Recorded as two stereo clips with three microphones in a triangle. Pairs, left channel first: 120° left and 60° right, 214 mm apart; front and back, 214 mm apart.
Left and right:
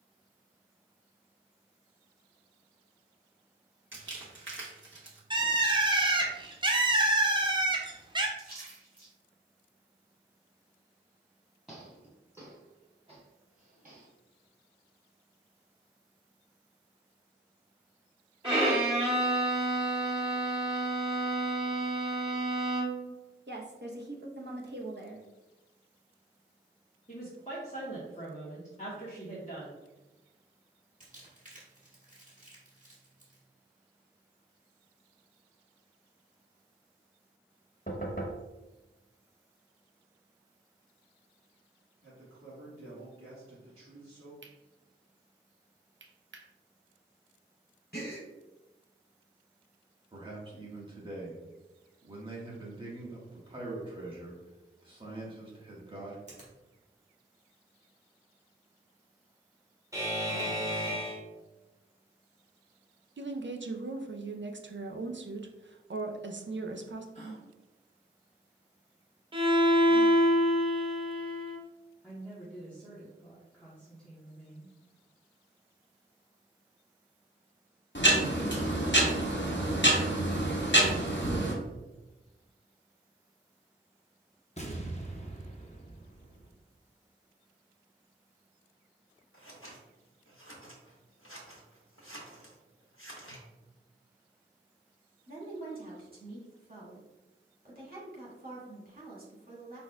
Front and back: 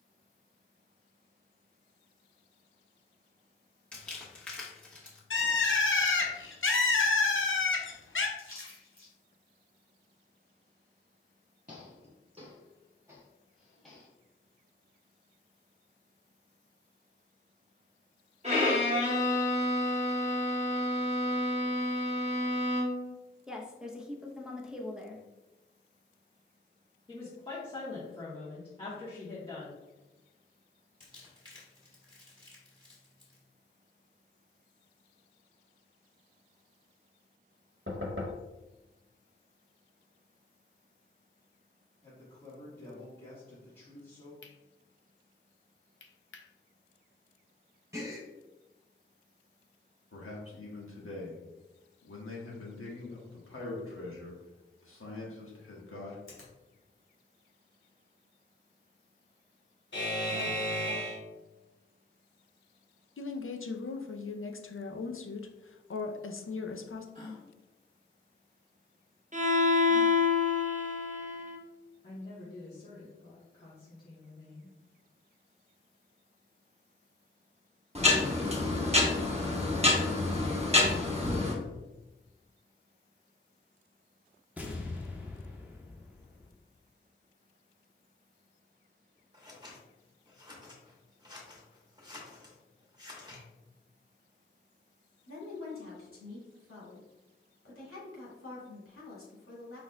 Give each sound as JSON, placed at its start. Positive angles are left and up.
{"t": 3.9, "sound": "crumpling", "azimuth_deg": -85, "distance_m": 1.4}
{"t": 5.3, "sound": "a bird", "azimuth_deg": 10, "distance_m": 0.7}
{"t": 8.4, "sound": "a splash", "azimuth_deg": -15, "distance_m": 1.8}
{"t": 11.7, "sound": "footsteps", "azimuth_deg": -150, "distance_m": 1.4}
{"t": 18.4, "sound": "a violin", "azimuth_deg": -120, "distance_m": 1.5}
{"t": 23.5, "sound": "a woman speaking", "azimuth_deg": -95, "distance_m": 0.8}
{"t": 27.1, "sound": "a woman speaking", "azimuth_deg": 65, "distance_m": 1.1}
{"t": 31.0, "sound": "crumpling", "azimuth_deg": -110, "distance_m": 1.8}
{"t": 37.9, "sound": "knocking", "azimuth_deg": 165, "distance_m": 0.8}
{"t": 42.0, "sound": "a man speaking", "azimuth_deg": -65, "distance_m": 1.7}
{"t": 44.4, "sound": "cutlery clinking", "azimuth_deg": -30, "distance_m": 0.6}
{"t": 47.9, "sound": "a gasp", "azimuth_deg": 110, "distance_m": 1.2}
{"t": 50.1, "sound": "a man speaking", "azimuth_deg": 10, "distance_m": 1.5}
{"t": 56.3, "sound": "a finger snap", "azimuth_deg": 0, "distance_m": 1.6}
{"t": 59.9, "sound": "a buzzer", "azimuth_deg": 15, "distance_m": 1.4}
{"t": 63.2, "sound": "a woman speaking", "azimuth_deg": -25, "distance_m": 0.6}
{"t": 67.2, "sound": "a gasp", "azimuth_deg": 65, "distance_m": 1.6}
{"t": 69.3, "sound": "a violin", "azimuth_deg": -120, "distance_m": 0.5}
{"t": 72.0, "sound": "a woman speaking", "azimuth_deg": 35, "distance_m": 1.3}
{"t": 78.0, "sound": "ticking", "azimuth_deg": 125, "distance_m": 0.8}
{"t": 84.6, "sound": "an explosion", "azimuth_deg": 105, "distance_m": 0.7}
{"t": 89.3, "sound": "scissors", "azimuth_deg": 110, "distance_m": 1.0}
{"t": 95.3, "sound": "a woman speaking", "azimuth_deg": -10, "distance_m": 2.0}